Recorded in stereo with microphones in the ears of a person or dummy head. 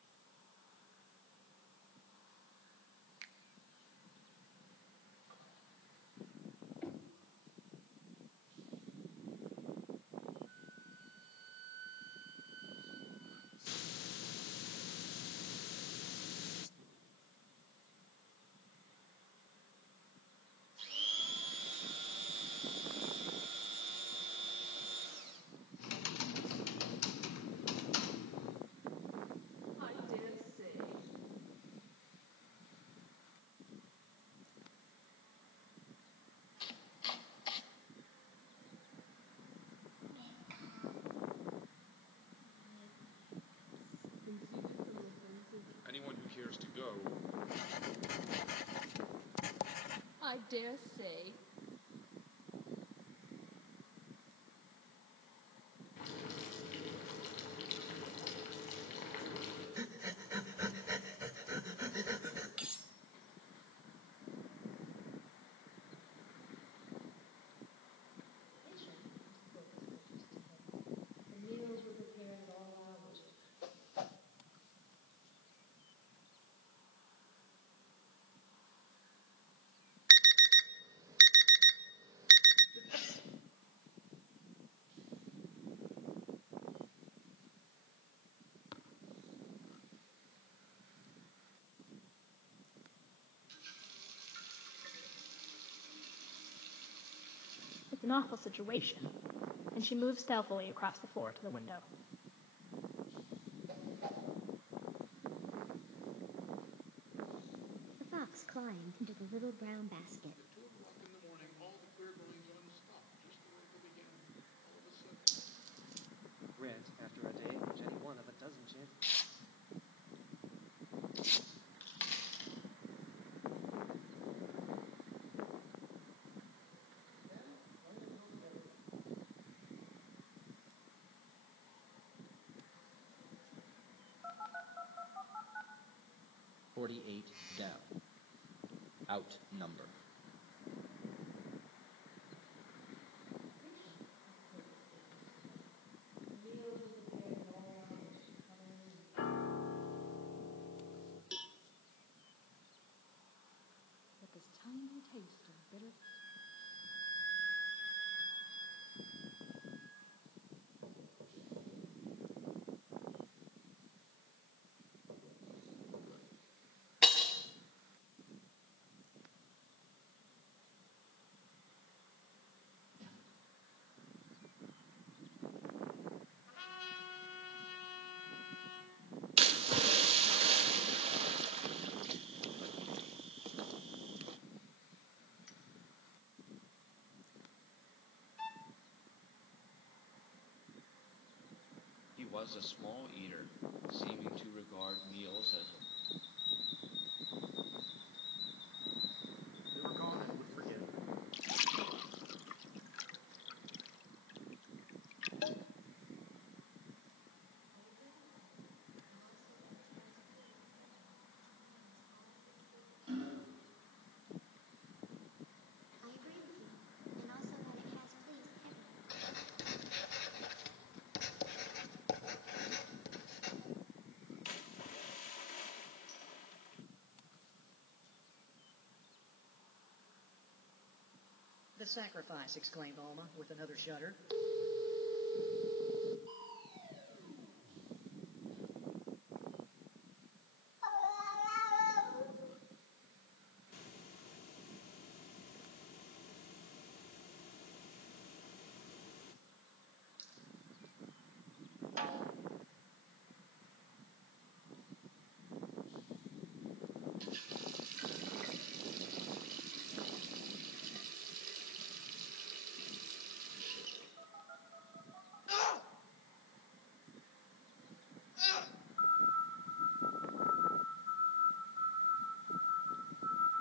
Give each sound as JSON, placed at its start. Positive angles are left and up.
{"t": 3.2, "sound": "a finger snap", "side_deg": -70, "distance_m": 1.2}
{"t": 5.3, "sound": "tapping", "side_deg": -65, "distance_m": 7.5}
{"t": 6.8, "sound": "knocking", "side_deg": 5, "distance_m": 2.5}
{"t": 10.5, "sound": "a flute", "side_deg": -60, "distance_m": 3.5}
{"t": 13.6, "sound": "a hiss", "side_deg": 50, "distance_m": 0.6}
{"t": 16.8, "sound": "a squeak", "side_deg": -65, "distance_m": 6.5}
{"t": 20.8, "sound": "a blender", "side_deg": -35, "distance_m": 7.5}
{"t": 25.8, "sound": "typing on a keyboard", "side_deg": 80, "distance_m": 0.7}
{"t": 29.8, "sound": "a woman speaking", "side_deg": -70, "distance_m": 5.5}
{"t": 36.6, "sound": "chopping", "side_deg": 25, "distance_m": 1.6}
{"t": 40.1, "sound": "a child speaking", "side_deg": -60, "distance_m": 3.5}
{"t": 42.4, "sound": "whispering", "side_deg": 35, "distance_m": 5.0}
{"t": 44.2, "sound": "a woman speaking", "side_deg": -85, "distance_m": 2.0}
{"t": 45.9, "sound": "a man speaking", "side_deg": 5, "distance_m": 1.9}
{"t": 47.5, "sound": "writing", "side_deg": 45, "distance_m": 0.8}
{"t": 50.2, "sound": "a woman speaking", "side_deg": -20, "distance_m": 1.7}
{"t": 56.0, "sound": "boiling", "side_deg": 45, "distance_m": 9.5}
{"t": 59.8, "sound": "breathing", "side_deg": -20, "distance_m": 1.7}
{"t": 62.6, "sound": "cutlery clinking", "side_deg": -5, "distance_m": 0.8}
{"t": 68.6, "sound": "a woman speaking", "side_deg": 20, "distance_m": 6.5}
{"t": 73.6, "sound": "a whoosh", "side_deg": 80, "distance_m": 0.7}
{"t": 80.1, "sound": "an alarm", "side_deg": -20, "distance_m": 0.6}
{"t": 82.8, "sound": "a sneeze", "side_deg": 75, "distance_m": 2.0}
{"t": 88.7, "sound": "tapping", "side_deg": 25, "distance_m": 2.0}
{"t": 93.5, "sound": "a running tap", "side_deg": -55, "distance_m": 6.0}
{"t": 97.9, "sound": "a woman speaking", "side_deg": 10, "distance_m": 0.6}
{"t": 103.7, "sound": "a whoosh", "side_deg": -55, "distance_m": 6.0}
{"t": 108.0, "sound": "a woman speaking", "side_deg": -45, "distance_m": 0.7}
{"t": 110.4, "sound": "a man speaking", "side_deg": 45, "distance_m": 4.5}
{"t": 115.3, "sound": "dripping", "side_deg": -40, "distance_m": 0.8}
{"t": 116.6, "sound": "a man speaking", "side_deg": -20, "distance_m": 1.5}
{"t": 119.0, "sound": "tearing paper", "side_deg": 10, "distance_m": 1.0}
{"t": 121.5, "sound": "a crack", "side_deg": 10, "distance_m": 8.5}
{"t": 127.3, "sound": "a man speaking", "side_deg": -55, "distance_m": 6.0}
{"t": 134.2, "sound": "a phone buzzing", "side_deg": -5, "distance_m": 4.5}
{"t": 136.8, "sound": "a man speaking", "side_deg": -30, "distance_m": 1.0}
{"t": 143.6, "sound": "a woman speaking", "side_deg": -10, "distance_m": 9.0}
{"t": 149.2, "sound": "a piano", "side_deg": 65, "distance_m": 1.5}
{"t": 151.3, "sound": "a cowbell", "side_deg": -5, "distance_m": 1.4}
{"t": 154.2, "sound": "a woman speaking", "side_deg": 20, "distance_m": 1.3}
{"t": 156.0, "sound": "a flute", "side_deg": -45, "distance_m": 4.0}
{"t": 160.8, "sound": "knocking", "side_deg": -65, "distance_m": 4.5}
{"t": 167.0, "sound": "breaking glass", "side_deg": 5, "distance_m": 4.0}
{"t": 173.0, "sound": "a whoosh", "side_deg": -40, "distance_m": 7.0}
{"t": 176.5, "sound": "a trumpet", "side_deg": 75, "distance_m": 5.5}
{"t": 179.4, "sound": "a splash", "side_deg": -35, "distance_m": 1.0}
{"t": 185.5, "sound": "a clink", "side_deg": -5, "distance_m": 1.2}
{"t": 188.4, "sound": "a violin", "side_deg": 5, "distance_m": 0.6}
{"t": 192.2, "sound": "a man speaking", "side_deg": 35, "distance_m": 2.5}
{"t": 194.8, "sound": "a squeak", "side_deg": 60, "distance_m": 4.5}
{"t": 199.8, "sound": "a man speaking", "side_deg": -65, "distance_m": 2.5}
{"t": 201.3, "sound": "a splash", "side_deg": 75, "distance_m": 1.1}
{"t": 207.7, "sound": "a woman speaking", "side_deg": -65, "distance_m": 5.0}
{"t": 213.1, "sound": "hammering", "side_deg": -30, "distance_m": 9.0}
{"t": 216.0, "sound": "a woman speaking", "side_deg": -80, "distance_m": 5.0}
{"t": 219.1, "sound": "writing", "side_deg": 60, "distance_m": 3.0}
{"t": 224.4, "sound": "a splash", "side_deg": 40, "distance_m": 1.5}
{"t": 226.1, "sound": "a clink", "side_deg": 20, "distance_m": 8.5}
{"t": 231.8, "sound": "a man speaking", "side_deg": -15, "distance_m": 2.0}
{"t": 234.3, "sound": "a phone ringing", "side_deg": -20, "distance_m": 2.5}
{"t": 236.3, "sound": "crushing", "side_deg": -25, "distance_m": 5.5}
{"t": 240.8, "sound": "a scream", "side_deg": 80, "distance_m": 2.5}
{"t": 243.7, "sound": "a hiss", "side_deg": 45, "distance_m": 1.5}
{"t": 250.2, "sound": "dripping", "side_deg": -5, "distance_m": 4.5}
{"t": 252.0, "sound": "a snare drum", "side_deg": -40, "distance_m": 1.6}
{"t": 257.2, "sound": "a running tap", "side_deg": -50, "distance_m": 4.0}
{"t": 264.2, "sound": "a phone buzzing", "side_deg": -35, "distance_m": 4.0}
{"t": 265.5, "sound": "a shout", "side_deg": 35, "distance_m": 1.4}
{"t": 269.0, "sound": "a siren", "side_deg": 40, "distance_m": 6.0}